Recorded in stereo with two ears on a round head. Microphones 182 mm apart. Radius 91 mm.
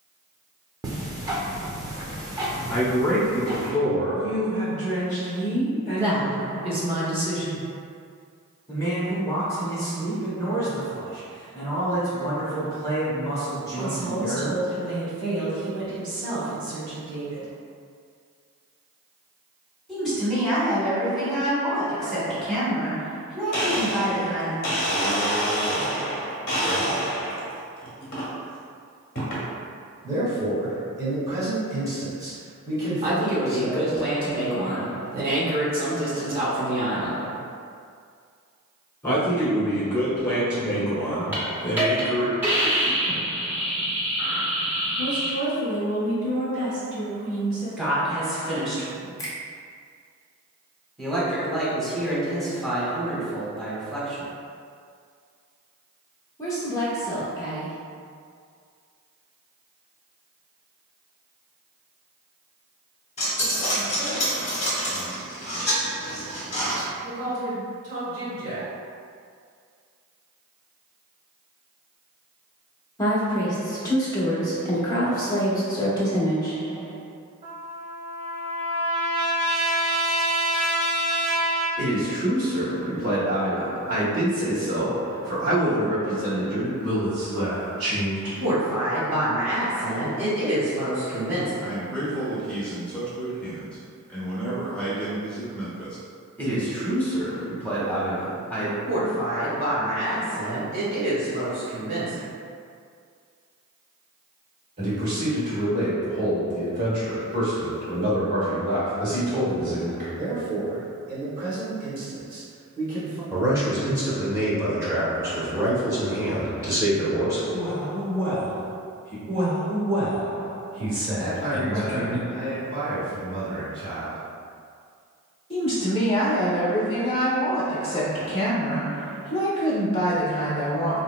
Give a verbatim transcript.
I raked the floor. You have drenched me, and that is my decision. The man who walks in his sleep ignores the flesh and all its wonderful play of muscle joints. Once told that they had failed, he went himself in search of David. Seems to me I have everything I want except a camera, and I can buy it. Therefore, in the present instance, we can. I think it would be a good plan to make one, then anchor it some distance out from the island. I think it would be a good plan to make one, then anchor it. Most joyfully will we do our best, dear Queen. God has finished. The electric light was here intensified hundredfold by reflection. Where's the black silk, Patty? Five priests, two stewards, and a crowd of slaves served his image. It is true, sir, replied Abigail. I did say so, for I would have represented you. Lilith's laugh changed. Fortified by my accent, it is most convincing. I am grateful that he is in such good hands, and whenever I again visit Memphis. It is true, sir, replied Abigail. I am fortified by my accent, it is most convincing. And he proceeded to relate the whole of the adventure, bursting into another hearty laugh as he told his inquiry. Therefore, in the present instance, we can find... A rush was instantly made by the trappers, with rifles in hand, to save their horses. Well, well, he, well, well, he said. I inquired for mother and child. Seems to me I have everything I want except a camera, and I couldn't buy the kind I want.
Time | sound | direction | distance
0.8 | ticking | 15° right (ahead or behind) | 0.5 m
2.7 | a man speaking | 5° left (ahead or behind) | 1.1 m
4.2 | a woman speaking | 35° left (ahead or behind) | 1.1 m
6.0 | a woman speaking | 25° right (ahead or behind) | 0.8 m
8.7 | a man speaking | 15° left (ahead or behind) | 1.0 m
13.8 | a woman speaking | 25° right (ahead or behind) | 1.1 m
19.9 | a woman speaking | centre (ahead or behind) | 1.4 m
23.5 | a blender | 45° left (ahead or behind) | 1.0 m
30.0 | a man speaking | 15° right (ahead or behind) | 1.4 m
33.0 | a man speaking | 45° right (ahead or behind) | 1.2 m
39.0 | a man speaking | 15° left (ahead or behind) | 1.2 m
41.3 | a hiss | 10° right (ahead or behind) | 0.7 m
45.0 | a woman speaking | 55° right (ahead or behind) | 1.4 m
47.8 | a woman speaking | centre (ahead or behind) | 1.0 m
49.2 | a finger snap | 15° left (ahead or behind) | 0.6 m
51.0 | a man speaking | centre (ahead or behind) | 0.8 m
56.4 | a woman speaking | 15° left (ahead or behind) | 1.0 m
63.2 | a dropped coin | 30° left (ahead or behind) | 1.1 m
67.0 | a woman speaking | 50° right (ahead or behind) | 1.9 m
73.0 | a woman speaking | 15° left (ahead or behind) | 0.8 m
77.4 | a trumpet | 45° right (ahead or behind) | 1.3 m
81.8 | a man speaking | 40° right (ahead or behind) | 1.1 m
86.8 | a man speaking | 50° right (ahead or behind) | 1.2 m
88.4 | a woman speaking | 15° right (ahead or behind) | 1.3 m
91.6 | a man speaking | 5° left (ahead or behind) | 1.1 m
96.4 | a man speaking | 10° left (ahead or behind) | 0.8 m
98.9 | a woman speaking | 55° right (ahead or behind) | 1.6 m
104.8 | a man speaking | 40° right (ahead or behind) | 1.6 m
110.1 | a man speaking | 40° right (ahead or behind) | 1.2 m
113.3 | a man speaking | 15° right (ahead or behind) | 0.7 m
117.5 | a man speaking | 10° left (ahead or behind) | 0.9 m
119.3 | a man speaking | 25° right (ahead or behind) | 1.5 m
121.2 | a man speaking | 35° right (ahead or behind) | 2.0 m
125.5 | a woman speaking | 25° left (ahead or behind) | 1.0 m